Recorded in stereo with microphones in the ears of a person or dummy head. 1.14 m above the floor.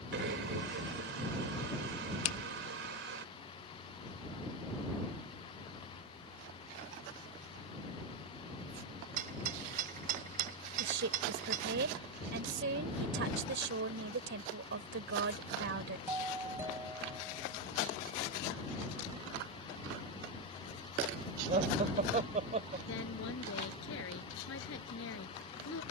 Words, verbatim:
The ship was prepared, and soon he touched the shore near the temple of the god Bowden. Then one day, Carrie, my pet canary,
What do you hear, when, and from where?
0.1 s a blender: 60° right (ahead or behind)
2.2 s a finger snap: 80° left
9.2 s a rattle: 50° right (ahead or behind)
10.8 s a woman speaking: 60° right (ahead or behind)
16.1 s a doorbell: 10° right (ahead or behind)
21.5 s laughter: 45° right (ahead or behind)
22.9 s a woman speaking: 75° left (ahead or behind)